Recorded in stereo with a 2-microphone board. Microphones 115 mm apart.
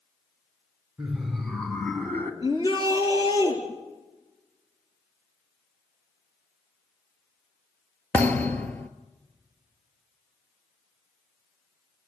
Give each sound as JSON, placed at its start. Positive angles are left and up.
{"t": 1.0, "sound": "laughter", "side_deg": 0, "distance_m": 3.5}
{"t": 2.4, "sound": "a shout", "side_deg": 45, "distance_m": 5.0}
{"t": 8.1, "sound": "a thud", "side_deg": 15, "distance_m": 1.2}